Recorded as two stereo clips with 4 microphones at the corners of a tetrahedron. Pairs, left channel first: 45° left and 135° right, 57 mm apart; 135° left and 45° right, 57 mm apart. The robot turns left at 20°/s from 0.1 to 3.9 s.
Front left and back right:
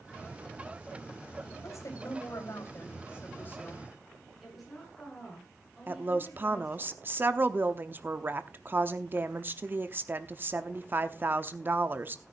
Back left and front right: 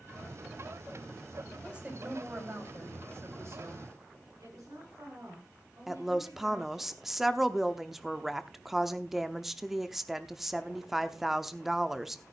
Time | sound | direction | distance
1.6 | a woman speaking | 30° left | 3.5 m
4.4 | a woman speaking | 45° right | 8.5 m
5.9 | a woman speaking | 125° right | 0.8 m